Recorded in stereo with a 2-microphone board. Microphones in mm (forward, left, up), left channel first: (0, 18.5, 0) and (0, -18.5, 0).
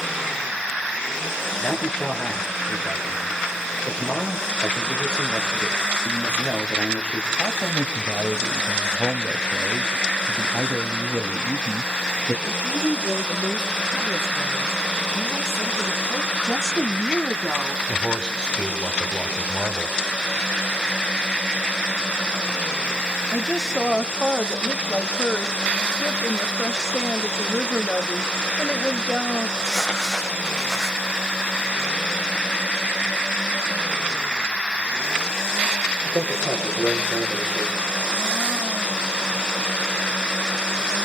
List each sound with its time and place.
1.6 s a man speaking: 25° left (ahead or behind), 6.5 m
7.4 s a man speaking: 20° left (ahead or behind), 1.4 m
12.4 s a woman speaking: 10° left (ahead or behind), 7.5 m
16.4 s a woman speaking: 15° right (ahead or behind), 2.5 m
17.9 s a man speaking: 20° left (ahead or behind), 2 m
23.3 s a woman speaking: 5° right (ahead or behind), 1.2 m
29.6 s crumpling: 5° left (ahead or behind), 5.5 m
36.0 s a man speaking: 60° right (ahead or behind), 7.5 m